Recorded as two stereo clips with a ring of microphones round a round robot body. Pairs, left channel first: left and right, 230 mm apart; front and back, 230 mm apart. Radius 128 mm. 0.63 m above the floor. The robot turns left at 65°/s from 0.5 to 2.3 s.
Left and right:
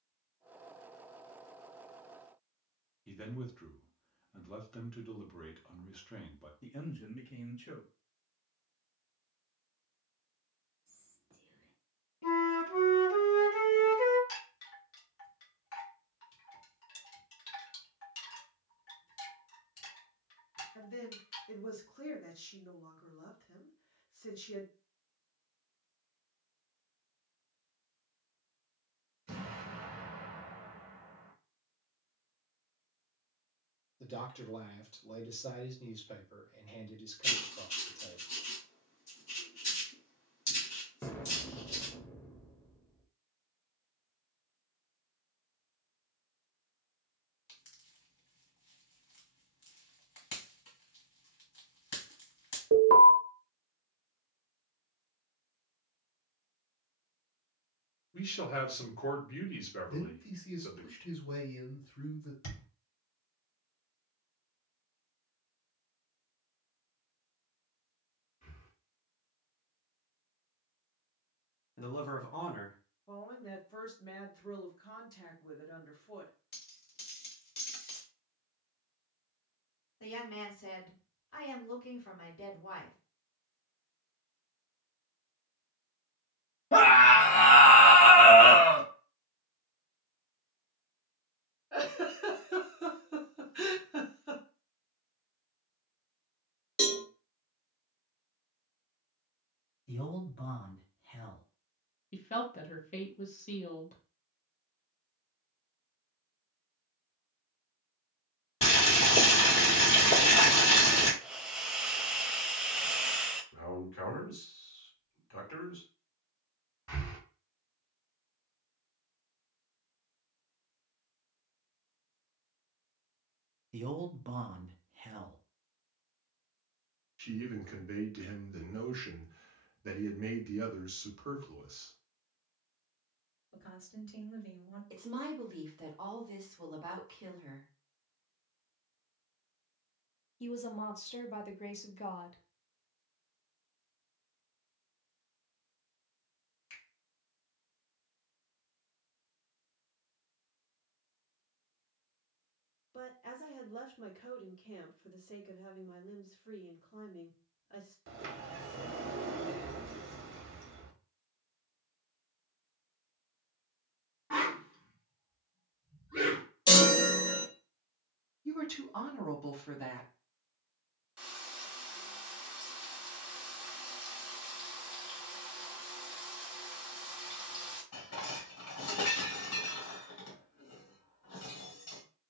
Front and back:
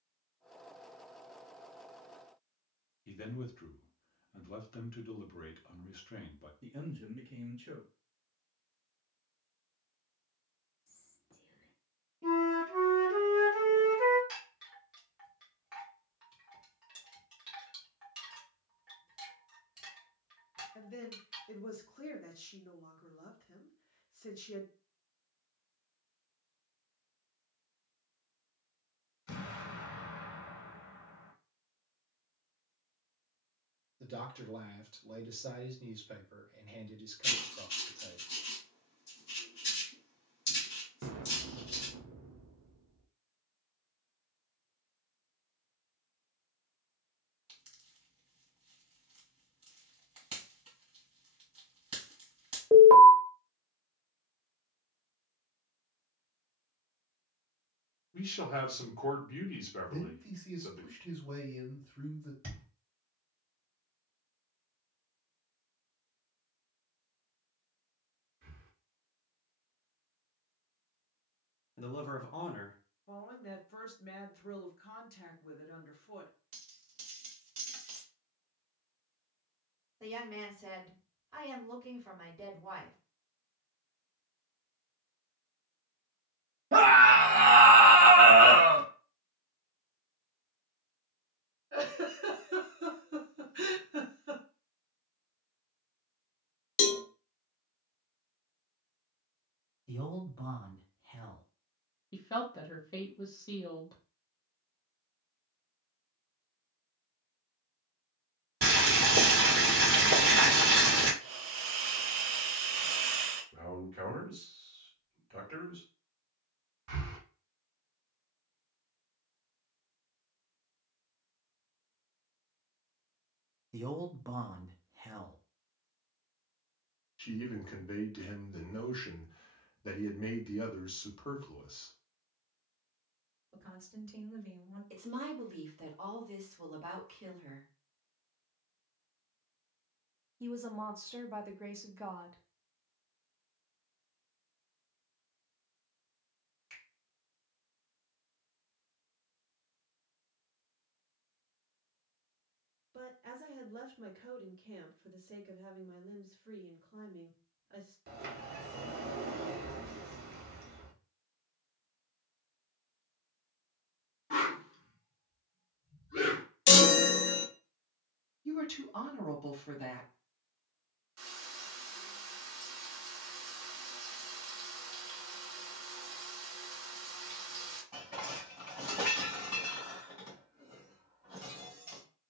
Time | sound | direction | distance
3.1 | a man speaking | 5° left | 0.8 m
6.6 | a man speaking | 130° left | 1.2 m
10.9 | whispering | 30° right | 1.4 m
12.2 | a flute | 105° left | 1.1 m
14.3 | a chime | 95° left | 1.3 m
20.8 | a woman speaking | 55° left | 1.1 m
29.3 | an explosion | 25° right | 0.9 m
34.0 | a man speaking | 145° left | 1.4 m
37.2 | writing | 35° left | 1.5 m
41.0 | an explosion | 170° left | 0.5 m
47.5 | a pop | 105° left | 1.8 m
52.7 | an alarm | 95° right | 1.1 m
58.1 | a man speaking | 45° left | 1.1 m
59.9 | a man speaking | 105° left | 1.8 m
62.4 | a thud | 100° left | 1.6 m
68.4 | breathing | 140° left | 1.4 m
71.8 | a man speaking | 50° left | 0.7 m
73.1 | a woman speaking | 25° left | 1.0 m
76.5 | a dropped coin | 140° left | 1.1 m
80.0 | a woman speaking | 105° left | 1.9 m
86.7 | a scream | 140° left | 1.1 m
91.7 | a giggle | 175° right | 1.7 m
96.8 | a cowbell | 5° left | 0.6 m
99.9 | a man speaking | 70° left | 1.6 m
102.1 | a woman speaking | 60° left | 0.8 m
108.6 | boiling | 145° left | 1.7 m
111.2 | a hiss | 175° right | 0.5 m
113.5 | a man speaking | 115° left | 1.7 m
116.9 | breathing | 170° left | 1.7 m
123.7 | a man speaking | 115° right | 0.6 m
127.2 | a man speaking | 60° right | 1.0 m
133.5 | a woman speaking | 105° left | 1.9 m
134.9 | a woman speaking | 145° right | 1.3 m
140.4 | a woman speaking | 110° left | 0.6 m
146.7 | a finger snap | 90° left | 1.5 m
152.9 | a woman speaking | 140° left | 1.4 m
158.1 | a sliding door | 130° right | 0.9 m
164.3 | a whoosh | 15° right | 1.3 m
166.7 | a chime | 20° left | 0.6 m
168.4 | a woman speaking | 25° left | 1.2 m
171.2 | frying | 175° right | 1.2 m
177.9 | dishes clattering | 110° left | 1.8 m